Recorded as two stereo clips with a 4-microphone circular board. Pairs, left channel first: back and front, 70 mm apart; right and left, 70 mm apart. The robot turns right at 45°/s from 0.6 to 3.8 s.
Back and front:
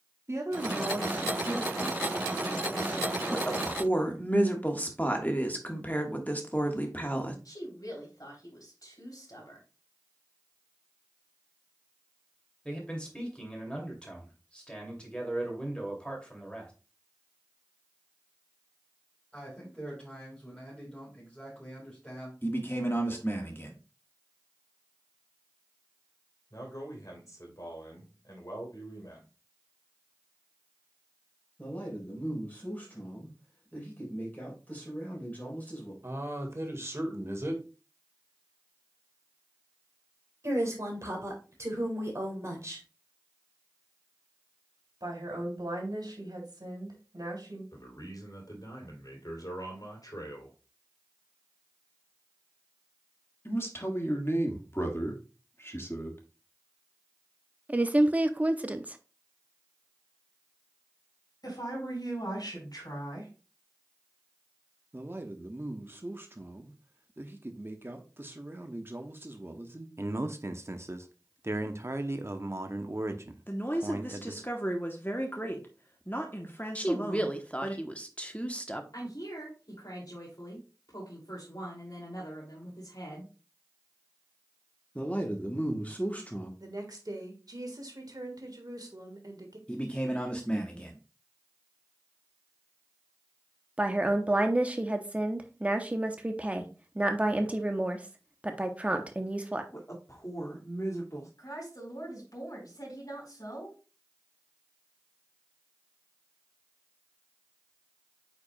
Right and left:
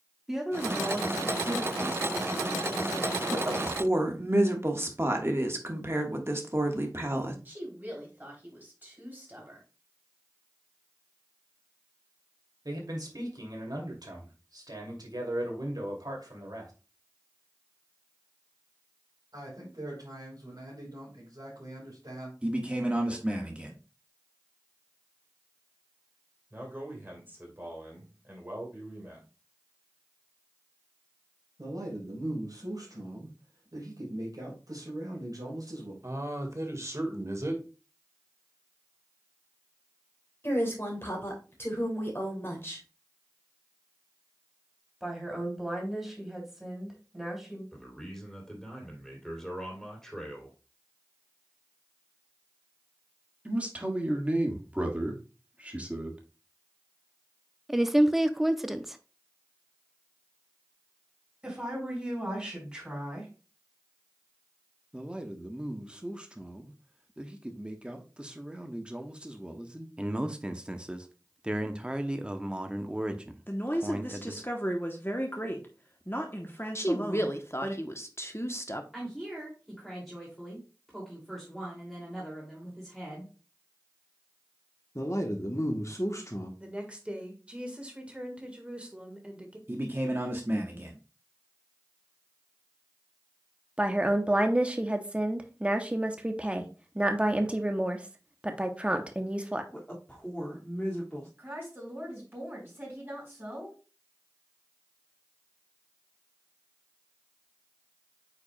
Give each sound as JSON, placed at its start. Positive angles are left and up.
{"t": 0.3, "sound": "a woman speaking", "azimuth_deg": 10, "distance_m": 1.1}
{"t": 3.3, "sound": "a woman speaking", "azimuth_deg": 105, "distance_m": 1.3}
{"t": 7.5, "sound": "a woman speaking", "azimuth_deg": 155, "distance_m": 3.0}
{"t": 12.7, "sound": "a man speaking", "azimuth_deg": 105, "distance_m": 2.5}
{"t": 19.3, "sound": "a man speaking", "azimuth_deg": 100, "distance_m": 3.5}
{"t": 22.4, "sound": "a man speaking", "azimuth_deg": 155, "distance_m": 1.2}
{"t": 26.5, "sound": "a man speaking", "azimuth_deg": 150, "distance_m": 3.0}
{"t": 31.6, "sound": "a man speaking", "azimuth_deg": 115, "distance_m": 3.5}
{"t": 36.0, "sound": "a man speaking", "azimuth_deg": 45, "distance_m": 1.7}
{"t": 40.4, "sound": "a woman speaking", "azimuth_deg": -40, "distance_m": 3.0}
{"t": 45.0, "sound": "a woman speaking", "azimuth_deg": 5, "distance_m": 3.0}
{"t": 47.7, "sound": "a man speaking", "azimuth_deg": -175, "distance_m": 3.0}
{"t": 53.5, "sound": "a man speaking", "azimuth_deg": 150, "distance_m": 1.5}
{"t": 57.7, "sound": "a woman speaking", "azimuth_deg": 5, "distance_m": 0.6}
{"t": 61.4, "sound": "a woman speaking", "azimuth_deg": 165, "distance_m": 4.0}
{"t": 64.9, "sound": "a man speaking", "azimuth_deg": 25, "distance_m": 1.0}
{"t": 70.0, "sound": "a man speaking", "azimuth_deg": 20, "distance_m": 0.7}
{"t": 73.5, "sound": "a woman speaking", "azimuth_deg": -135, "distance_m": 0.9}
{"t": 76.8, "sound": "a woman speaking", "azimuth_deg": -115, "distance_m": 0.9}
{"t": 78.9, "sound": "a woman speaking", "azimuth_deg": 180, "distance_m": 2.5}
{"t": 85.0, "sound": "a man speaking", "azimuth_deg": -115, "distance_m": 1.1}
{"t": 86.6, "sound": "a woman speaking", "azimuth_deg": 15, "distance_m": 1.6}
{"t": 89.7, "sound": "a man speaking", "azimuth_deg": 120, "distance_m": 0.9}
{"t": 93.8, "sound": "a woman speaking", "azimuth_deg": 40, "distance_m": 0.7}
{"t": 99.7, "sound": "a woman speaking", "azimuth_deg": -160, "distance_m": 1.7}
{"t": 101.4, "sound": "a woman speaking", "azimuth_deg": 145, "distance_m": 4.0}